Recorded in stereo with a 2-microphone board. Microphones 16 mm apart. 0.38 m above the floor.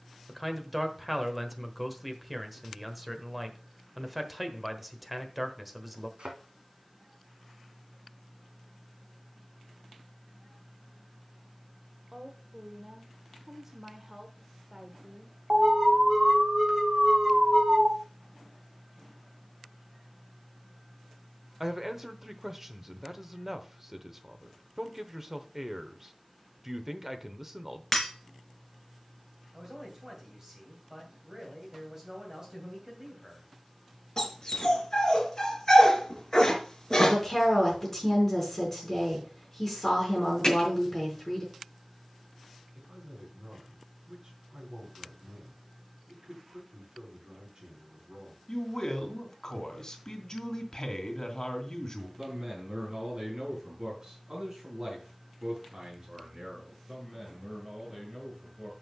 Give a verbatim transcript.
A kind of dark pallor lent him a ghostly appearance in the uncertain light, an effect heightened by the satanic darkness of his look. Oh, Luna, come to my help, sighed he. I have answered three questions, and that is enough, said his father. Don't give yourself airs. Do you think I can listen all... I was only twenty, you see, but really, there was no one else to whom he could leave her. Vaquero at the tienda said today he saw him on the Guadalupe three days. If I let it run, which I won't right now, it could quickly fill the drive chamber of raw. You will, of course, be duly paid at our usual... Some men learn all they know from books, others from life. Both kinds are narrow. Some men learn all they know from books.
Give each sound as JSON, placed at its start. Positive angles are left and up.
{"t": 0.3, "sound": "a man speaking", "side_deg": -5, "distance_m": 1.3}
{"t": 6.2, "sound": "a thud", "side_deg": -75, "distance_m": 2.5}
{"t": 12.1, "sound": "a woman speaking", "side_deg": -25, "distance_m": 1.1}
{"t": 15.5, "sound": "an alarm", "side_deg": -25, "distance_m": 1.9}
{"t": 21.6, "sound": "a man speaking", "side_deg": -20, "distance_m": 0.9}
{"t": 27.9, "sound": "breaking glass", "side_deg": 10, "distance_m": 3.0}
{"t": 29.5, "sound": "a man speaking", "side_deg": -20, "distance_m": 2.5}
{"t": 34.2, "sound": "a dog barking", "side_deg": 30, "distance_m": 3.0}
{"t": 37.0, "sound": "a woman speaking", "side_deg": 20, "distance_m": 4.0}
{"t": 40.4, "sound": "hammering", "side_deg": 40, "distance_m": 3.5}
{"t": 42.8, "sound": "a man speaking", "side_deg": -40, "distance_m": 4.0}
{"t": 48.5, "sound": "a man speaking", "side_deg": 30, "distance_m": 2.0}
{"t": 52.2, "sound": "a man speaking", "side_deg": -40, "distance_m": 3.5}
{"t": 56.9, "sound": "a man speaking", "side_deg": -20, "distance_m": 4.5}